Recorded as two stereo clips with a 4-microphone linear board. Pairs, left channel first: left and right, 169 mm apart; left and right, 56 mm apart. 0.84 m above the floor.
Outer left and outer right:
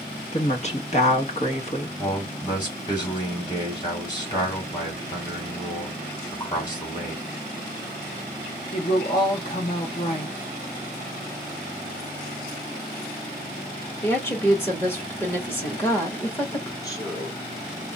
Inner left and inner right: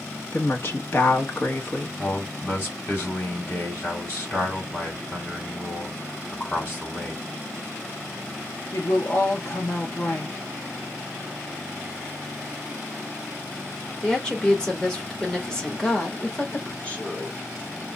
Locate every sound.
0.3 s a woman speaking: 40° left (ahead or behind), 1.1 m
2.0 s a man speaking: 30° left (ahead or behind), 3 m
8.7 s a woman speaking: 45° left (ahead or behind), 1.1 m
14.0 s a woman speaking: 10° left (ahead or behind), 1.7 m
16.8 s a man speaking: 20° left (ahead or behind), 1.9 m